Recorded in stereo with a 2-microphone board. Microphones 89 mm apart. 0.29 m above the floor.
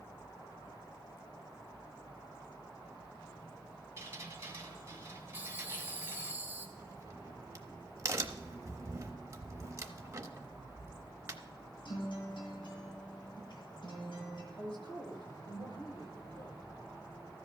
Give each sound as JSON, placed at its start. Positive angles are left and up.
{"t": 4.0, "sound": "dripping", "side_deg": -30, "distance_m": 2.5}
{"t": 5.3, "sound": "laughter", "side_deg": -20, "distance_m": 1.4}
{"t": 6.8, "sound": "a crack", "side_deg": -35, "distance_m": 0.7}
{"t": 11.8, "sound": "a guitar", "side_deg": 65, "distance_m": 4.0}
{"t": 14.5, "sound": "a woman speaking", "side_deg": 70, "distance_m": 5.0}